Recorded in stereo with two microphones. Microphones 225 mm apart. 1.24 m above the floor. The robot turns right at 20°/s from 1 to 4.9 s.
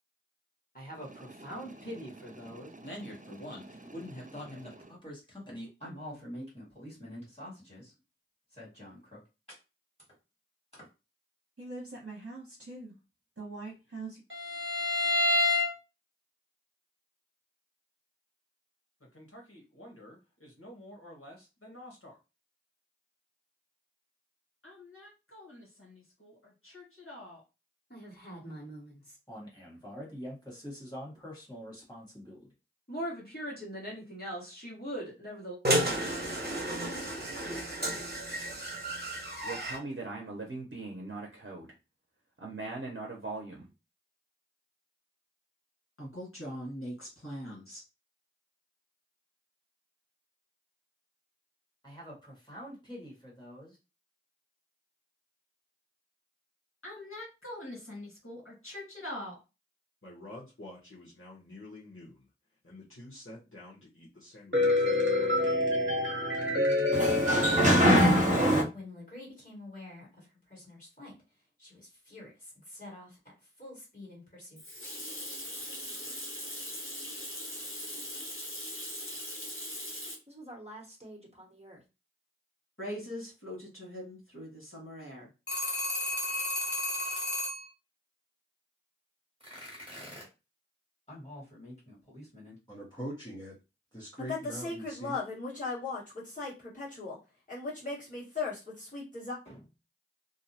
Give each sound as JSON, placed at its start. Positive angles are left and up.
{"t": 0.8, "sound": "a man speaking", "azimuth_deg": 40, "distance_m": 1.0}
{"t": 2.8, "sound": "a man speaking", "azimuth_deg": 115, "distance_m": 0.9}
{"t": 5.8, "sound": "a man speaking", "side_deg": 30, "distance_m": 1.8}
{"t": 9.5, "sound": "chopping", "side_deg": 30, "distance_m": 2.0}
{"t": 11.6, "sound": "a woman speaking", "side_deg": -85, "distance_m": 0.7}
{"t": 14.3, "sound": "a violin", "side_deg": -60, "distance_m": 0.9}
{"t": 19.0, "sound": "a man speaking", "side_deg": 85, "distance_m": 1.0}
{"t": 24.6, "sound": "a woman speaking", "side_deg": 70, "distance_m": 1.4}
{"t": 27.9, "sound": "a woman speaking", "side_deg": 45, "distance_m": 1.4}
{"t": 29.3, "sound": "a man speaking", "side_deg": 20, "distance_m": 1.4}
{"t": 32.9, "sound": "a woman speaking", "side_deg": 45, "distance_m": 1.2}
{"t": 35.6, "sound": "a drill", "side_deg": -45, "distance_m": 0.7}
{"t": 39.4, "sound": "a man speaking", "side_deg": -60, "distance_m": 0.6}
{"t": 46.0, "sound": "a woman speaking", "side_deg": 75, "distance_m": 1.6}
{"t": 51.8, "sound": "a man speaking", "side_deg": 20, "distance_m": 1.3}
{"t": 56.8, "sound": "a woman speaking", "side_deg": 70, "distance_m": 1.6}
{"t": 60.0, "sound": "a man speaking", "side_deg": 70, "distance_m": 0.8}
{"t": 64.5, "sound": "a piano", "side_deg": -55, "distance_m": 0.9}
{"t": 66.9, "sound": "a sliding door", "side_deg": -35, "distance_m": 0.7}
{"t": 68.7, "sound": "a woman speaking", "side_deg": 35, "distance_m": 1.6}
{"t": 74.6, "sound": "a running tap", "side_deg": 65, "distance_m": 0.7}
{"t": 80.3, "sound": "a woman speaking", "side_deg": -30, "distance_m": 0.9}
{"t": 82.8, "sound": "a woman speaking", "side_deg": 70, "distance_m": 1.3}
{"t": 85.5, "sound": "a phone ringing", "side_deg": 50, "distance_m": 0.9}
{"t": 89.4, "sound": "tearing paper", "side_deg": -25, "distance_m": 1.2}
{"t": 91.1, "sound": "a man speaking", "side_deg": 30, "distance_m": 1.6}
{"t": 92.7, "sound": "a man speaking", "side_deg": 20, "distance_m": 0.8}
{"t": 94.2, "sound": "a woman speaking", "side_deg": 35, "distance_m": 1.4}
{"t": 99.5, "sound": "a cupboard door", "side_deg": 30, "distance_m": 1.6}